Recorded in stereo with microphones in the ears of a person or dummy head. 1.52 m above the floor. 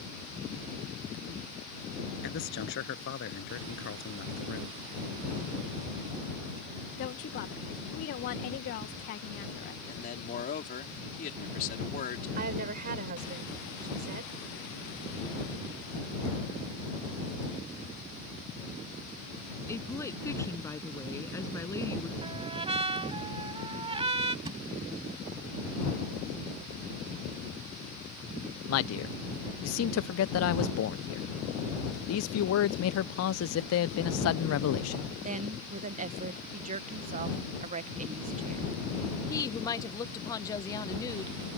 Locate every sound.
2.2 s a man speaking: 60° left (ahead or behind)
7.0 s a woman speaking: 50° left (ahead or behind)
9.9 s a man speaking: 50° left (ahead or behind)
12.4 s a woman speaking: 55° right (ahead or behind)
19.7 s a woman speaking: 15° left (ahead or behind)
22.2 s a trumpet: 30° right (ahead or behind)
24.4 s a thud: 25° right (ahead or behind)
28.7 s a man speaking: 85° left
35.2 s a woman speaking: 40° right (ahead or behind)
39.3 s a woman speaking: 20° left (ahead or behind)